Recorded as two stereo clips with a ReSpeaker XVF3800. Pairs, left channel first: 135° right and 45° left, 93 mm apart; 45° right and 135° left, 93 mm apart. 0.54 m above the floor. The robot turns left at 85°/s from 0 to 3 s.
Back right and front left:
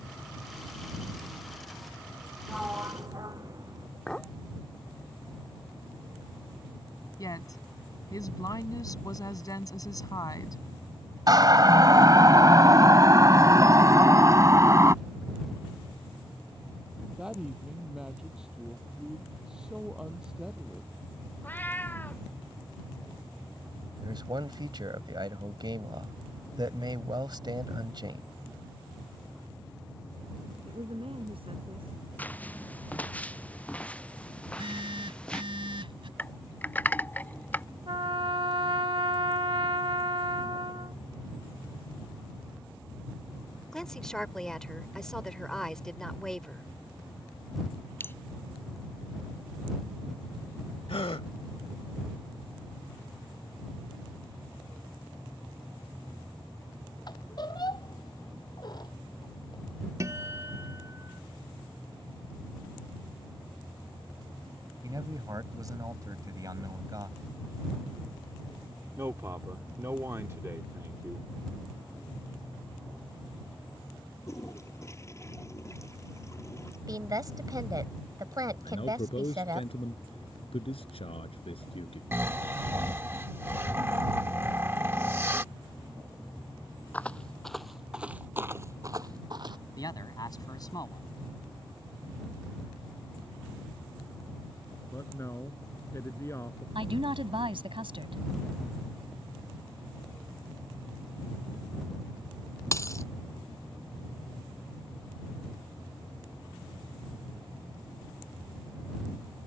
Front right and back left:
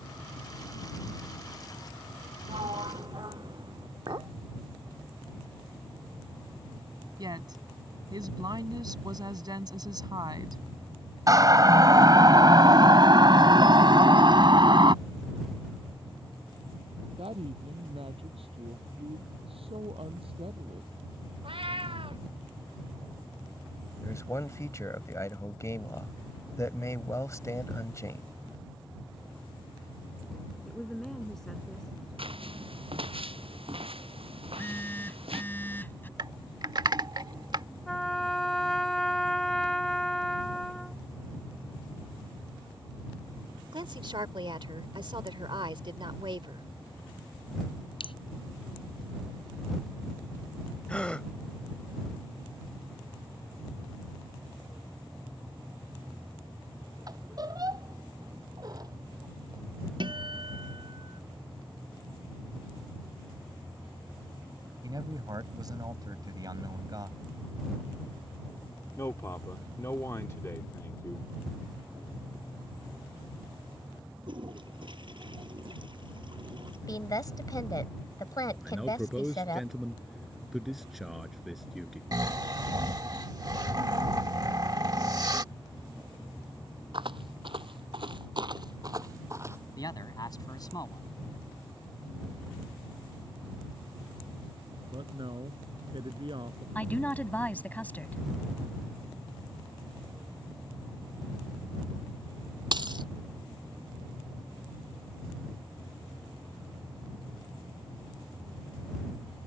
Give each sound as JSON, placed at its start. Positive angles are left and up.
{"t": 2.5, "sound": "a sliding door", "azimuth_deg": 140}
{"t": 4.1, "sound": "a clink", "azimuth_deg": 145}
{"t": 7.2, "sound": "a woman speaking", "azimuth_deg": 175}
{"t": 11.3, "sound": "a siren", "azimuth_deg": 85}
{"t": 17.2, "sound": "a woman speaking", "azimuth_deg": 125}
{"t": 21.4, "sound": "a cat meowing", "azimuth_deg": 155}
{"t": 24.0, "sound": "a man speaking", "azimuth_deg": 10}
{"t": 30.6, "sound": "a woman speaking", "azimuth_deg": 40}
{"t": 32.2, "sound": "footsteps", "azimuth_deg": 150}
{"t": 34.4, "sound": "a phone buzzing", "azimuth_deg": 25}
{"t": 36.2, "sound": "typing on a keyboard", "azimuth_deg": 160}
{"t": 37.9, "sound": "a trumpet", "azimuth_deg": 40}
{"t": 43.7, "sound": "a woman speaking", "azimuth_deg": 140}
{"t": 48.0, "sound": "dripping", "azimuth_deg": -70}
{"t": 50.9, "sound": "a gasp", "azimuth_deg": -125}
{"t": 57.1, "sound": "a squeak", "azimuth_deg": -175}
{"t": 60.0, "sound": "a guitar", "azimuth_deg": 105}
{"t": 64.8, "sound": "a man speaking", "azimuth_deg": 90}
{"t": 69.0, "sound": "a man speaking", "azimuth_deg": 0}
{"t": 74.2, "sound": "a toilet flushing", "azimuth_deg": 165}
{"t": 76.9, "sound": "a woman speaking", "azimuth_deg": 0}
{"t": 78.6, "sound": "a man speaking", "azimuth_deg": -135}
{"t": 82.1, "sound": "snoring", "azimuth_deg": 105}
{"t": 86.9, "sound": "footsteps", "azimuth_deg": 150}
{"t": 89.7, "sound": "a man speaking", "azimuth_deg": -90}
{"t": 94.9, "sound": "a man speaking", "azimuth_deg": 165}
{"t": 96.8, "sound": "a woman speaking", "azimuth_deg": 25}
{"t": 102.7, "sound": "a dropped coin", "azimuth_deg": 170}